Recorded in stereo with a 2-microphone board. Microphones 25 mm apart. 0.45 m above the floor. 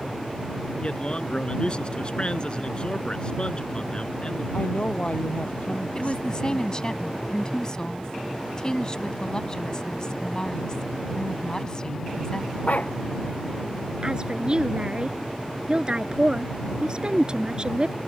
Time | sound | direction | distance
0.8 | a man speaking | 40° left (ahead or behind) | ?
4.5 | a woman speaking | 60° left (ahead or behind) | ?
6.0 | a woman speaking | 30° left (ahead or behind) | ?
12.6 | a dog barking | 75° left (ahead or behind) | ?
14.0 | a woman speaking | 35° right (ahead or behind) | ?